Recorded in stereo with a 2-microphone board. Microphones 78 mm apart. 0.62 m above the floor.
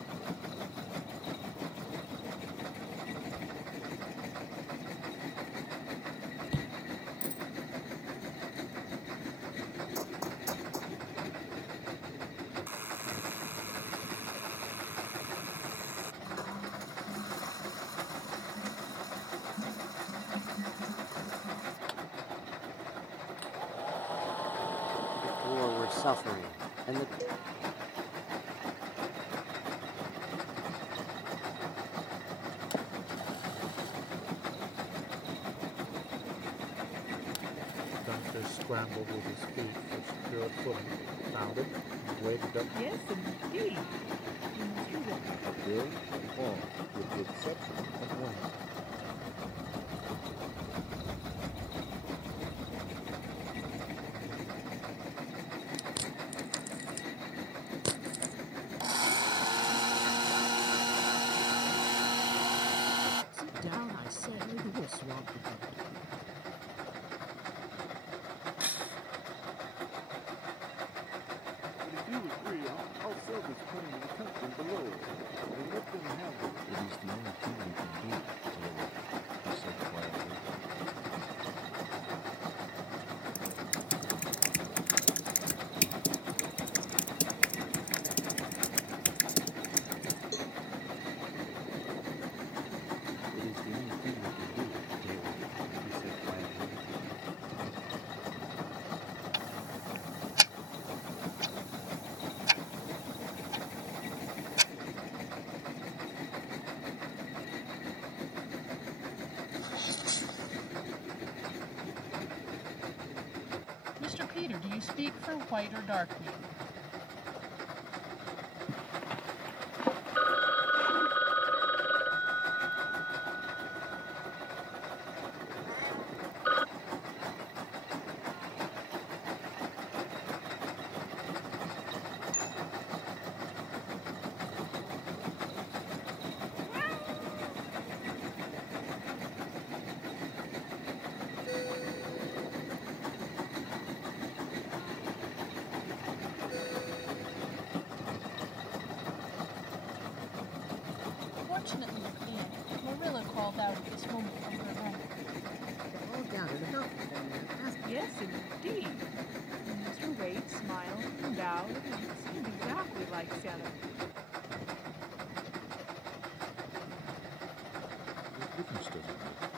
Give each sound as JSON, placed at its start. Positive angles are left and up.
{"t": 3.4, "sound": "a thud", "side_deg": 75}
{"t": 7.2, "sound": "a dropped coin", "side_deg": -70}
{"t": 9.9, "sound": "running footsteps", "side_deg": -35}
{"t": 12.7, "sound": "a buzzer", "side_deg": -25}
{"t": 16.2, "sound": "a toilet flushing", "side_deg": 50}
{"t": 21.9, "sound": "a clap", "side_deg": 10}
{"t": 23.4, "sound": "a hair dryer", "side_deg": 20}
{"t": 25.2, "sound": "a man speaking", "side_deg": 50}
{"t": 27.2, "sound": "a cowbell", "side_deg": -40}
{"t": 32.7, "sound": "a splash", "side_deg": 90}
{"t": 38.1, "sound": "a man speaking", "side_deg": -55}
{"t": 42.7, "sound": "a woman speaking", "side_deg": -20}
{"t": 45.2, "sound": "a man speaking", "side_deg": 45}
{"t": 48.9, "sound": "a dog barking", "side_deg": -75}
{"t": 55.7, "sound": "chewing", "side_deg": -75}
{"t": 58.8, "sound": "a blender", "side_deg": -70}
{"t": 63.3, "sound": "a woman speaking", "side_deg": -60}
{"t": 68.6, "sound": "breaking glass", "side_deg": -20}
{"t": 71.8, "sound": "a man speaking", "side_deg": -25}
{"t": 76.7, "sound": "a man speaking", "side_deg": 0}
{"t": 83.3, "sound": "typing on a keyboard", "side_deg": 15}
{"t": 90.3, "sound": "a cowbell", "side_deg": 40}
{"t": 93.3, "sound": "a man speaking", "side_deg": -35}
{"t": 99.3, "sound": "ticking", "side_deg": -45}
{"t": 109.6, "sound": "a sneeze", "side_deg": 55}
{"t": 114.0, "sound": "a woman speaking", "side_deg": -10}
{"t": 118.7, "sound": "a zipper", "side_deg": 15}
{"t": 120.2, "sound": "a phone ringing", "side_deg": 20}
{"t": 125.7, "sound": "a cat meowing", "side_deg": -55}
{"t": 132.3, "sound": "a chime", "side_deg": 60}
{"t": 136.6, "sound": "a cat meowing", "side_deg": 0}
{"t": 141.5, "sound": "a ringtone", "side_deg": 55}
{"t": 147.8, "sound": "a snare drum", "side_deg": 70}
{"t": 151.5, "sound": "a woman speaking", "side_deg": 60}
{"t": 155.9, "sound": "a man speaking", "side_deg": 40}
{"t": 157.8, "sound": "a woman speaking", "side_deg": -15}
{"t": 168.4, "sound": "a man speaking", "side_deg": 85}